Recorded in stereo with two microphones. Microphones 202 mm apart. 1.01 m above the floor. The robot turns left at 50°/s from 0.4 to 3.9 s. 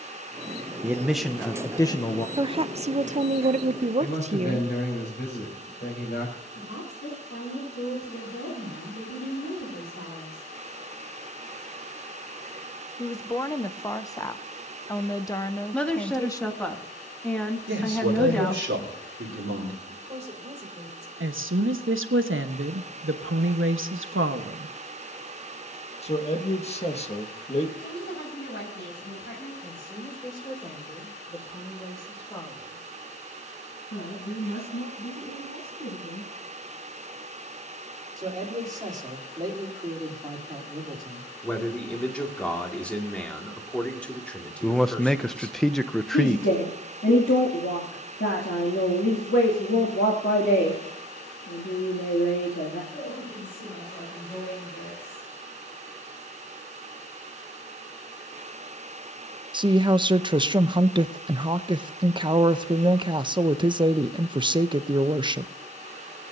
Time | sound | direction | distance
0.8 | a man speaking | 160° right | 0.6 m
2.4 | a woman speaking | 40° right | 0.5 m
4.0 | a man speaking | 50° left (ahead or behind) | 4 m
6.5 | a woman speaking | 85° left | 8 m
13.0 | a woman speaking | 15° left (ahead or behind) | 0.5 m
15.7 | a woman speaking | 5° left (ahead or behind) | 1.8 m
17.7 | a man speaking | 75° right (ahead or behind) | 3 m
19.9 | a woman speaking | 30° right (ahead or behind) | 2.5 m
21.2 | a woman speaking | 70° right (ahead or behind) | 1.0 m
26.0 | a man speaking | 30° left (ahead or behind) | 1.4 m
27.8 | a woman speaking | 60° left (ahead or behind) | 5 m
29.6 | a woman speaking | 20° left (ahead or behind) | 4.5 m
33.9 | a woman speaking | 80° left | 6.5 m
38.2 | a man speaking | 20° right (ahead or behind) | 3 m
41.4 | a man speaking | 5° left (ahead or behind) | 2.0 m
44.6 | a man speaking | centre (ahead or behind) | 0.5 m
46.1 | a woman speaking | 70° left (ahead or behind) | 2 m
52.9 | a woman speaking | 25° left (ahead or behind) | 7.5 m
59.5 | a woman speaking | 20° right (ahead or behind) | 0.6 m